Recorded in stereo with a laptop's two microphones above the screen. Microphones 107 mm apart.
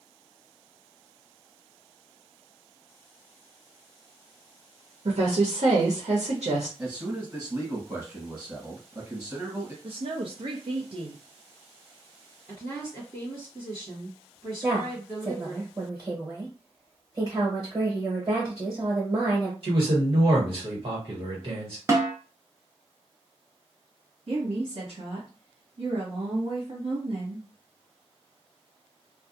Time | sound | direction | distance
5.0 | a woman speaking | 75° right (ahead or behind) | 0.9 m
6.8 | a man speaking | 30° right (ahead or behind) | 1.3 m
9.8 | a woman speaking | 50° right (ahead or behind) | 0.5 m
12.5 | a woman speaking | 50° right (ahead or behind) | 1.5 m
14.6 | a woman speaking | 30° right (ahead or behind) | 1.1 m
19.6 | a man speaking | 55° right (ahead or behind) | 1.4 m
21.9 | a snare drum | 25° right (ahead or behind) | 0.6 m
24.3 | a woman speaking | 55° right (ahead or behind) | 1.2 m